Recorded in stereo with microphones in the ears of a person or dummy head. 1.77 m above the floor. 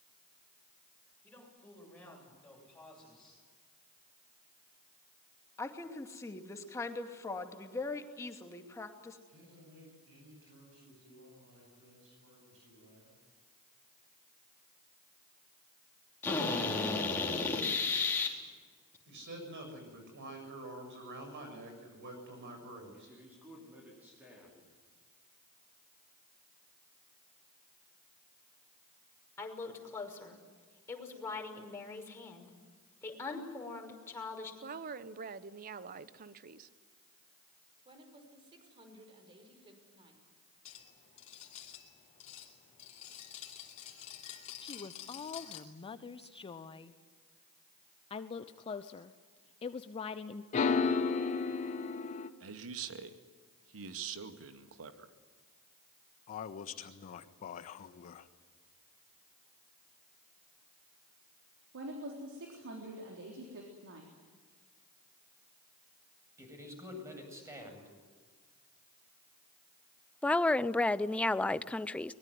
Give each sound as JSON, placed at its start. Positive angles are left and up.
{"t": 1.2, "sound": "a man speaking", "side_deg": 10, "distance_m": 9.5}
{"t": 5.6, "sound": "a woman speaking", "side_deg": 15, "distance_m": 2.5}
{"t": 9.3, "sound": "a man speaking", "side_deg": -70, "distance_m": 10.0}
{"t": 16.2, "sound": "a drill", "side_deg": 10, "distance_m": 4.5}
{"t": 19.1, "sound": "a man speaking", "side_deg": -55, "distance_m": 7.0}
{"t": 22.9, "sound": "a man speaking", "side_deg": -5, "distance_m": 5.0}
{"t": 29.4, "sound": "a woman speaking", "side_deg": 10, "distance_m": 5.5}
{"t": 34.6, "sound": "a woman speaking", "side_deg": -50, "distance_m": 1.2}
{"t": 37.9, "sound": "a woman speaking", "side_deg": -30, "distance_m": 5.0}
{"t": 40.6, "sound": "a clink", "side_deg": 40, "distance_m": 3.0}
{"t": 44.6, "sound": "a woman speaking", "side_deg": 30, "distance_m": 1.2}
{"t": 48.1, "sound": "a woman speaking", "side_deg": 30, "distance_m": 0.8}
{"t": 50.5, "sound": "a piano", "side_deg": 40, "distance_m": 1.3}
{"t": 52.4, "sound": "a man speaking", "side_deg": -70, "distance_m": 2.0}
{"t": 56.3, "sound": "a man speaking", "side_deg": 45, "distance_m": 1.3}
{"t": 61.7, "sound": "a woman speaking", "side_deg": -60, "distance_m": 3.5}
{"t": 66.4, "sound": "a man speaking", "side_deg": -15, "distance_m": 8.0}
{"t": 70.2, "sound": "a woman speaking", "side_deg": 5, "distance_m": 0.8}